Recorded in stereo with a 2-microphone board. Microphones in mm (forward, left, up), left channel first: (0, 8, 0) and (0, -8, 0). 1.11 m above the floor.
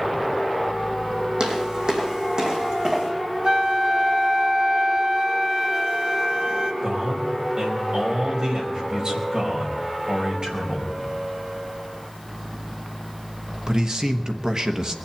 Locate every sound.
1.4 s footsteps: 50° right (ahead or behind), 3.5 m
3.4 s a flute: 75° right (ahead or behind), 1.7 m
6.8 s a man speaking: 60° right (ahead or behind), 5 m
13.7 s a man speaking: 45° right (ahead or behind), 1.1 m